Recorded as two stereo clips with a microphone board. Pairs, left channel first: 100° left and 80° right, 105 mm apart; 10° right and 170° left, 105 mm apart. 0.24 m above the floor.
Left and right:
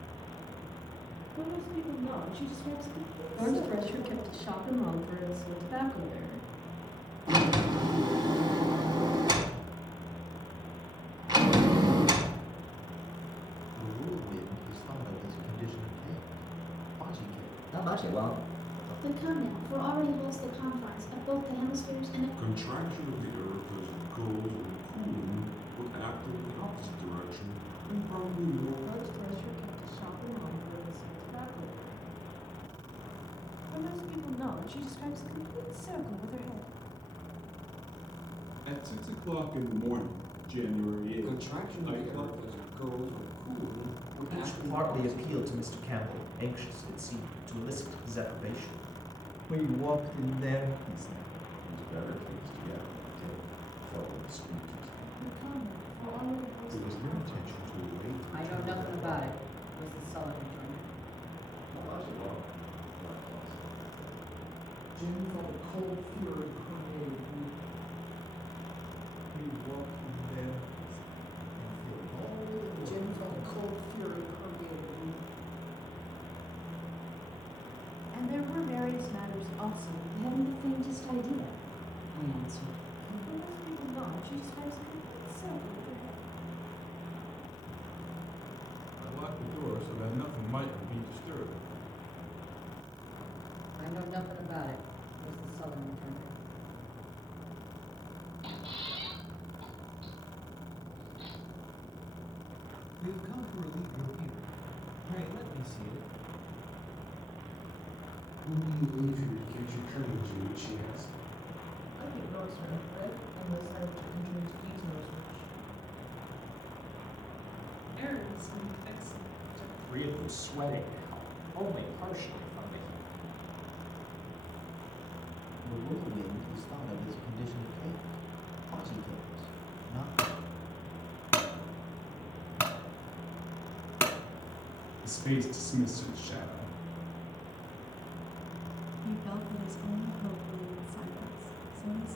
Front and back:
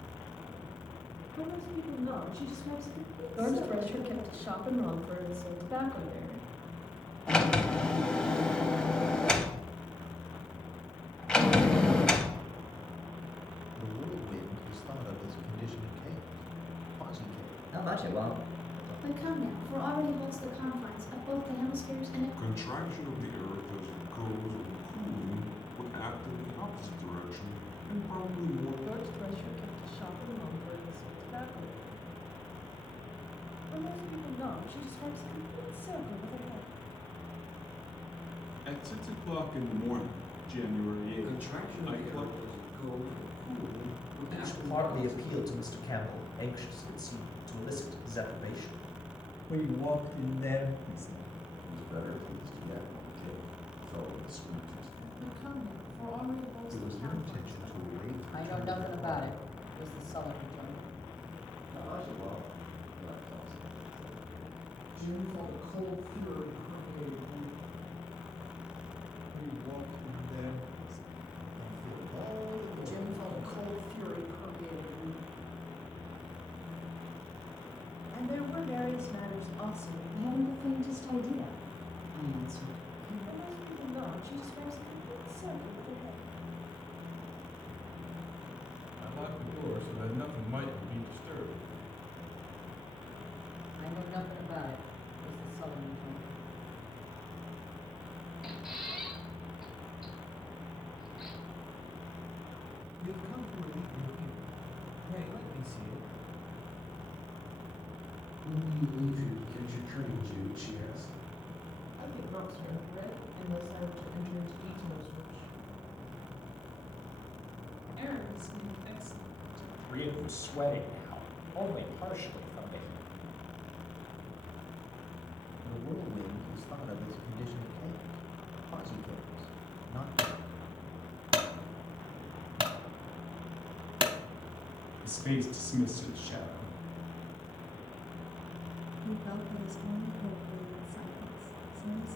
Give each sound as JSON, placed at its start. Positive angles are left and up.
{"t": 1.4, "sound": "a woman speaking", "azimuth_deg": -130, "distance_m": 3.5}
{"t": 3.4, "sound": "a woman speaking", "azimuth_deg": -145, "distance_m": 1.3}
{"t": 7.3, "sound": "a sliding door", "azimuth_deg": -90, "distance_m": 0.7}
{"t": 13.8, "sound": "a man speaking", "azimuth_deg": -120, "distance_m": 0.9}
{"t": 17.7, "sound": "a man speaking", "azimuth_deg": 120, "distance_m": 1.3}
{"t": 19.0, "sound": "a woman speaking", "azimuth_deg": -120, "distance_m": 3.0}
{"t": 22.4, "sound": "a man speaking", "azimuth_deg": -70, "distance_m": 1.9}
{"t": 28.8, "sound": "a woman speaking", "azimuth_deg": -90, "distance_m": 1.3}
{"t": 33.7, "sound": "a woman speaking", "azimuth_deg": 10, "distance_m": 1.2}
{"t": 38.6, "sound": "a man speaking", "azimuth_deg": -100, "distance_m": 1.6}
{"t": 41.2, "sound": "a man speaking", "azimuth_deg": -115, "distance_m": 3.5}
{"t": 44.3, "sound": "a man speaking", "azimuth_deg": -35, "distance_m": 1.7}
{"t": 49.5, "sound": "a man speaking", "azimuth_deg": 25, "distance_m": 1.0}
{"t": 51.5, "sound": "a man speaking", "azimuth_deg": -150, "distance_m": 3.0}
{"t": 55.2, "sound": "a woman speaking", "azimuth_deg": -105, "distance_m": 1.6}
{"t": 56.7, "sound": "a man speaking", "azimuth_deg": -120, "distance_m": 1.9}
{"t": 58.3, "sound": "a woman speaking", "azimuth_deg": -20, "distance_m": 1.4}
{"t": 61.7, "sound": "a man speaking", "azimuth_deg": -125, "distance_m": 3.0}
{"t": 65.0, "sound": "a woman speaking", "azimuth_deg": -125, "distance_m": 2.5}
{"t": 69.3, "sound": "a man speaking", "azimuth_deg": 150, "distance_m": 1.1}
{"t": 72.8, "sound": "a woman speaking", "azimuth_deg": -110, "distance_m": 2.5}
{"t": 78.1, "sound": "a woman speaking", "azimuth_deg": -25, "distance_m": 1.5}
{"t": 80.1, "sound": "a woman speaking", "azimuth_deg": -130, "distance_m": 3.5}
{"t": 83.3, "sound": "a woman speaking", "azimuth_deg": 145, "distance_m": 1.1}
{"t": 89.0, "sound": "a man speaking", "azimuth_deg": -130, "distance_m": 1.3}
{"t": 93.8, "sound": "a woman speaking", "azimuth_deg": -115, "distance_m": 2.5}
{"t": 98.4, "sound": "a squeak", "azimuth_deg": -105, "distance_m": 1.3}
{"t": 103.0, "sound": "a man speaking", "azimuth_deg": 165, "distance_m": 1.5}
{"t": 108.4, "sound": "a man speaking", "azimuth_deg": -140, "distance_m": 3.5}
{"t": 112.0, "sound": "a woman speaking", "azimuth_deg": 150, "distance_m": 2.0}
{"t": 118.0, "sound": "a woman speaking", "azimuth_deg": -160, "distance_m": 2.0}
{"t": 119.9, "sound": "a man speaking", "azimuth_deg": -55, "distance_m": 1.1}
{"t": 125.6, "sound": "a man speaking", "azimuth_deg": 10, "distance_m": 1.0}
{"t": 130.2, "sound": "a clunk", "azimuth_deg": 160, "distance_m": 0.6}
{"t": 135.0, "sound": "a man speaking", "azimuth_deg": -125, "distance_m": 2.5}
{"t": 139.0, "sound": "a woman speaking", "azimuth_deg": 10, "distance_m": 1.2}